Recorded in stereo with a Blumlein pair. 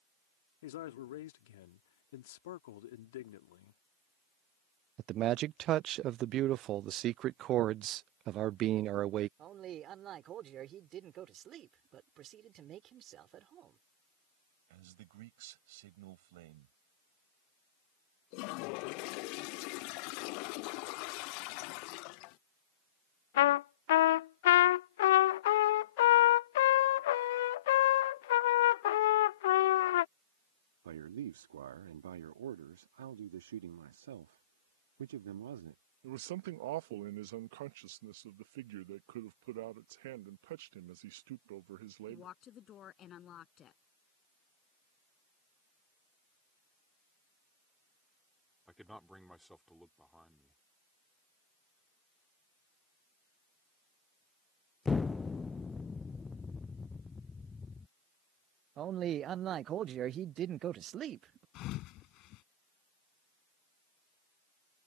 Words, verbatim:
His eyes were raised again and sparkled indignantly. At the magic touch of the beautiful, the secret chords of our being are awake. Only, unlike Olgier, he didn't go to sleep, but proceeded to make himself at home. As the Greeks signal flame. By your leave, Squire, and by your orders, I'll do the shooting myself. Which of them was it? There was something awful in his unconsciousness of the figure that could have put out its hand and touched him as he stooped over his labor. He walked to the door and unlocked it. I could not bring myself to look behind me. Only, unlike Olgier, he didn't go to sleep.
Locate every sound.
0.6 s a man speaking: 55° left
5.0 s a man speaking: 35° right
9.4 s a man speaking: 30° right
14.7 s a man speaking: 50° right
18.3 s a toilet flushing: 45° left
23.4 s a trumpet: 55° left
30.9 s a man speaking: 60° right
36.0 s a man speaking: 55° right
42.1 s a woman speaking: 30° left
48.7 s a man speaking: straight ahead
54.9 s an explosion: 15° left
58.8 s a man speaking: 30° right
61.5 s a thud: 35° left